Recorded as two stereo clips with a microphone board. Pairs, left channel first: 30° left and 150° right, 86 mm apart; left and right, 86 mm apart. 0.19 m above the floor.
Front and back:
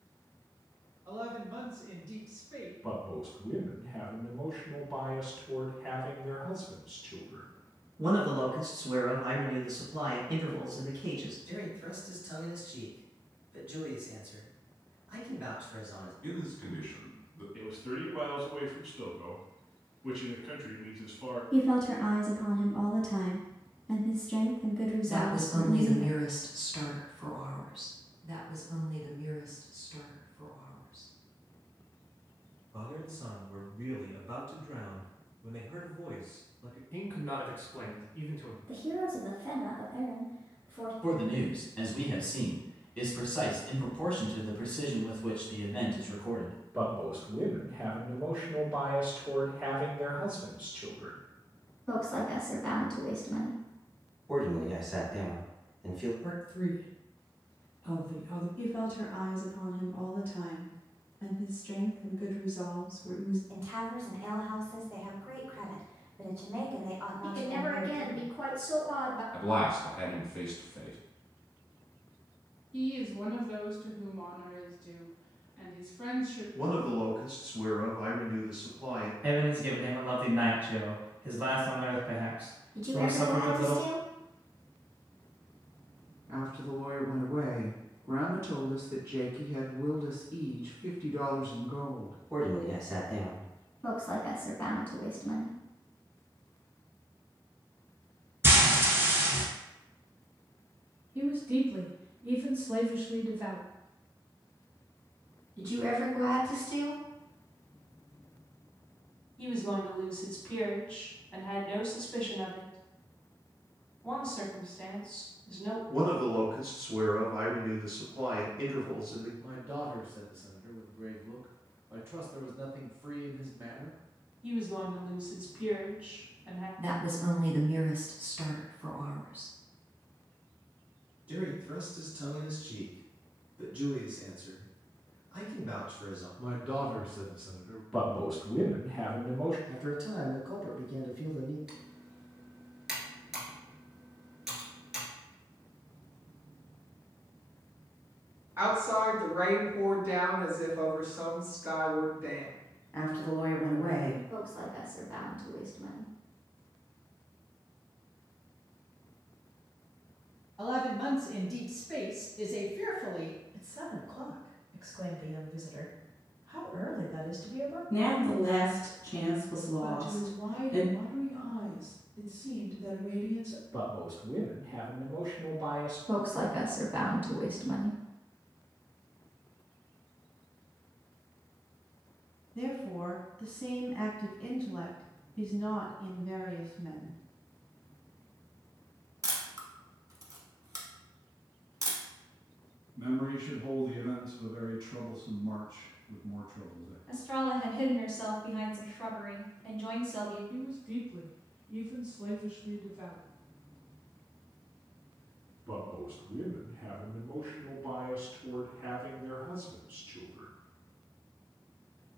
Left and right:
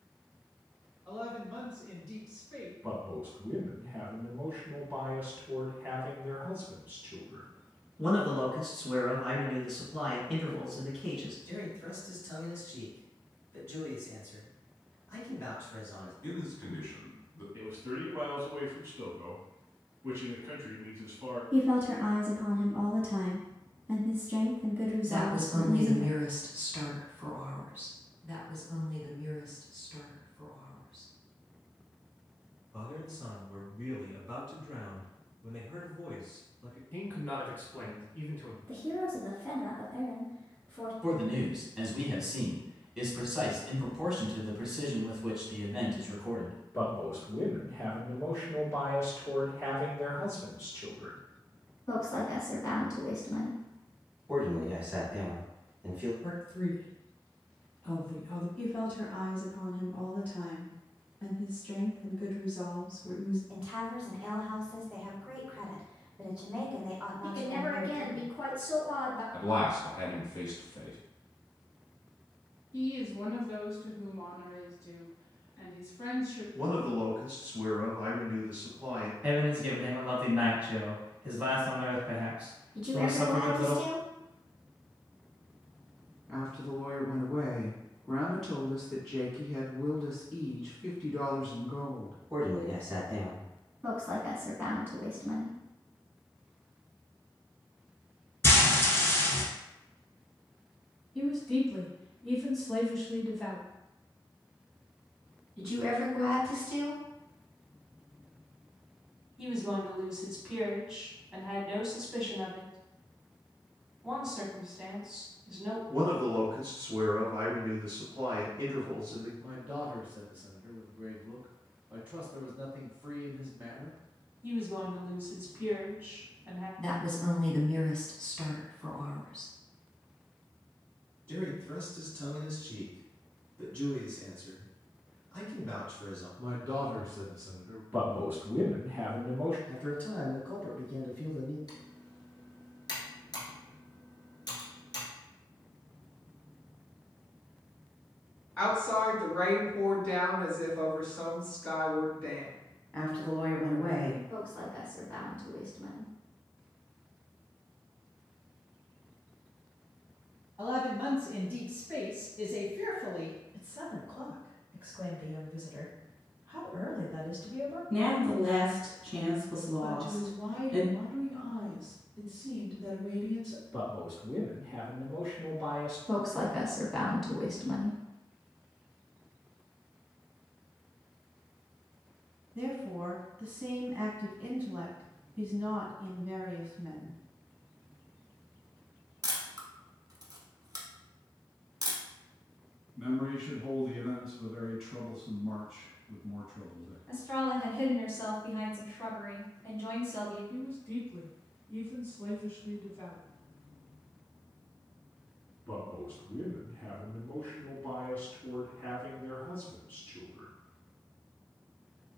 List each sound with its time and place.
1.1 s a woman speaking: 165° right, 1.8 m
2.8 s a man speaking: 65° right, 1.0 m
8.0 s a man speaking: 175° left, 2.0 m
11.4 s a man speaking: 140° left, 1.9 m
16.2 s a man speaking: 85° left, 1.2 m
17.5 s a man speaking: 75° right, 1.3 m
21.5 s a woman speaking: 50° right, 1.4 m
25.1 s a woman speaking: 70° right, 1.2 m
28.2 s a woman speaking: straight behind, 1.9 m
32.7 s a man speaking: 165° right, 1.9 m
36.9 s a man speaking: 55° left, 1.1 m
38.7 s a woman speaking: 155° left, 2.0 m
41.0 s a man speaking: 20° right, 1.0 m
46.7 s a man speaking: 140° left, 1.5 m
51.9 s a woman speaking: 110° left, 1.5 m
54.3 s a man speaking: 65° right, 1.0 m
56.2 s a man speaking: 60° left, 1.0 m
58.6 s a woman speaking: 55° left, 1.5 m
63.5 s a woman speaking: 150° right, 1.5 m
67.2 s a woman speaking: 75° left, 1.0 m
69.3 s a man speaking: 110° left, 1.5 m
72.7 s a woman speaking: 105° left, 1.7 m
76.5 s a man speaking: 95° right, 1.2 m
79.2 s a man speaking: 135° right, 1.1 m
82.8 s a woman speaking: 160° right, 1.1 m
86.3 s a woman speaking: 175° left, 1.4 m
92.3 s a man speaking: 65° right, 1.0 m
93.8 s a woman speaking: 30° right, 1.1 m
98.4 s frying: 150° left, 0.6 m
101.2 s a woman speaking: straight behind, 1.1 m
105.6 s a woman speaking: 170° right, 1.8 m
109.4 s a woman speaking: 20° right, 1.0 m
115.9 s a man speaking: 110° right, 1.2 m
119.4 s a man speaking: 140° right, 1.1 m
124.4 s a woman speaking: 100° right, 1.0 m
126.8 s a woman speaking: 165° left, 1.1 m
131.3 s a man speaking: 150° left, 1.9 m
136.4 s a man speaking: 80° right, 1.3 m
137.9 s a man speaking: 60° right, 1.2 m
139.7 s a man speaking: 135° left, 1.3 m
141.7 s typing on a keyboard: 125° left, 1.0 m
148.6 s a woman speaking: 165° left, 2.0 m
152.9 s a woman speaking: 30° left, 1.1 m
154.3 s a woman speaking: 150° left, 1.8 m
160.6 s a woman speaking: 60° right, 1.4 m
163.5 s a woman speaking: 145° right, 1.6 m
167.9 s a woman speaking: 5° left, 1.5 m
169.8 s a woman speaking: straight behind, 1.7 m
173.7 s a man speaking: 165° right, 1.8 m
176.1 s a woman speaking: straight behind, 1.0 m
182.6 s a woman speaking: 35° right, 1.1 m
189.2 s a camera shutter: 115° right, 0.6 m
193.0 s a man speaking: straight behind, 2.0 m
197.1 s a woman speaking: 95° left, 1.1 m
200.5 s a woman speaking: 140° left, 1.2 m
205.7 s a man speaking: 155° left, 1.8 m